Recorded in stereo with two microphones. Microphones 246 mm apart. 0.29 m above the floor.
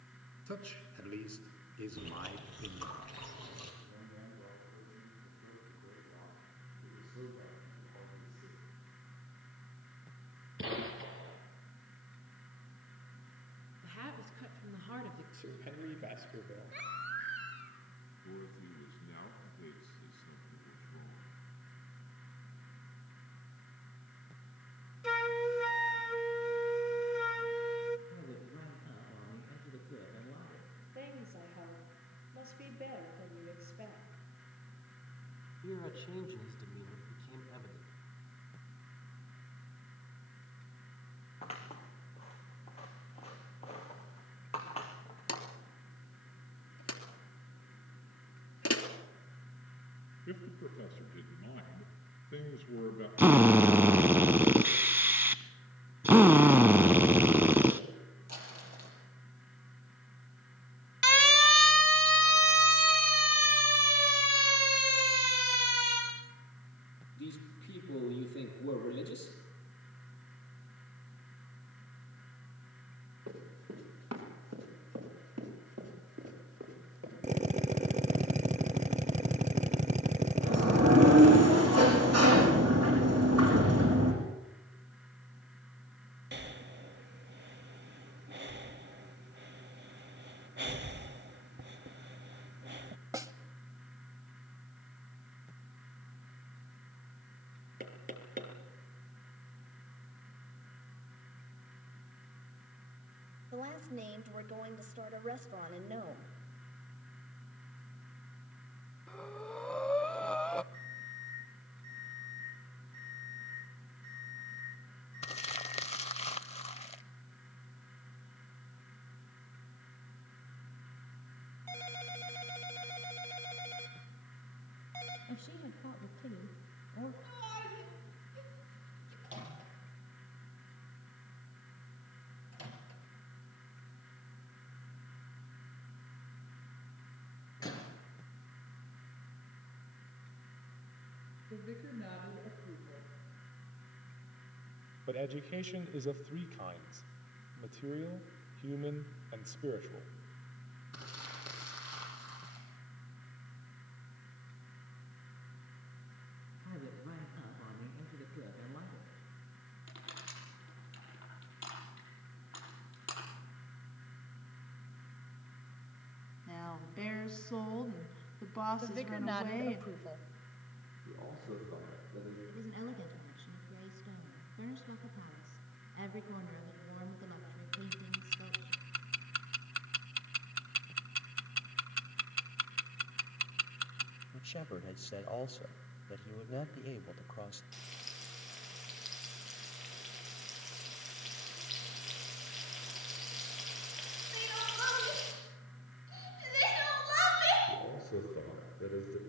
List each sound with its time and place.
0.5 s a man speaking: 70° right (ahead or behind), 3.5 m
2.0 s chewing: 75° right (ahead or behind), 6 m
3.8 s a man speaking: 70° right (ahead or behind), 9.5 m
10.6 s a gunshot: 50° right (ahead or behind), 4.5 m
13.8 s a woman speaking: 75° right (ahead or behind), 4.5 m
15.3 s a man speaking: 35° right (ahead or behind), 5 m
16.7 s a baby crying: 45° right (ahead or behind), 4 m
18.2 s a man speaking: 45° left (ahead or behind), 2.5 m
25.0 s a flute: centre (ahead or behind), 1.3 m
28.1 s a man speaking: 15° left (ahead or behind), 5 m
30.9 s a woman speaking: 35° right (ahead or behind), 7 m
35.6 s a man speaking: 10° left (ahead or behind), 1.5 m
41.4 s scissors: 25° left (ahead or behind), 4.5 m
45.3 s a drawer: 65° left (ahead or behind), 3 m
50.3 s a man speaking: 45° left (ahead or behind), 3.5 m
53.2 s a drill: 10° right (ahead or behind), 0.9 m
58.3 s crumpling: 80° right, 7 m
61.0 s a siren: 45° right (ahead or behind), 2.5 m; by 66.0 s 80° right, 9.5 m
67.2 s a man speaking: 45° left (ahead or behind), 9.5 m
73.3 s running footsteps: 80° right, 8 m; by 77.1 s 60° right (ahead or behind), 8.5 m
77.2 s a drill: 30° right (ahead or behind), 0.6 m
80.4 s a sliding door: 70° right (ahead or behind), 6.5 m
86.3 s breathing: 45° right (ahead or behind), 0.7 m
93.1 s a snare drum: 15° right (ahead or behind), 0.9 m
97.8 s knocking: 35° right (ahead or behind), 3.5 m
103.5 s a woman speaking: 30° right (ahead or behind), 1.5 m
109.1 s breathing: 5° left (ahead or behind), 0.5 m
110.7 s an alarm clock: 20° left (ahead or behind), 7.5 m
115.2 s crumpling: 25° left (ahead or behind), 0.8 m
121.7 s a ringtone: 10° left (ahead or behind), 3 m
125.3 s a woman speaking: 45° left (ahead or behind), 1.7 m
127.2 s a shout: 80° right, 9 m
129.2 s a microwave: 30° right (ahead or behind), 8 m
132.5 s a microwave: 70° right (ahead or behind), 4 m
137.6 s a door slam: 15° left (ahead or behind), 4.5 m
141.5 s a woman speaking: 40° right (ahead or behind), 5.5 m
145.1 s a man speaking: 30° right (ahead or behind), 1.1 m
150.9 s crumpling: 80° right, 7.5 m
156.6 s a man speaking: 65° right (ahead or behind), 3 m
159.9 s crushing: 50° left (ahead or behind), 9.5 m
166.5 s a woman speaking: 5° left (ahead or behind), 2.5 m
168.8 s a woman speaking: centre (ahead or behind), 1.4 m
171.1 s a man speaking: 80° right, 9 m
172.5 s a woman speaking: 50° right (ahead or behind), 2.5 m
177.7 s ticking: 55° right (ahead or behind), 0.9 m
184.3 s a man speaking: 20° left (ahead or behind), 0.9 m
187.7 s frying: centre (ahead or behind), 7.5 m
194.3 s crying: 55° right (ahead or behind), 6.5 m
197.7 s a man speaking: 65° left (ahead or behind), 5 m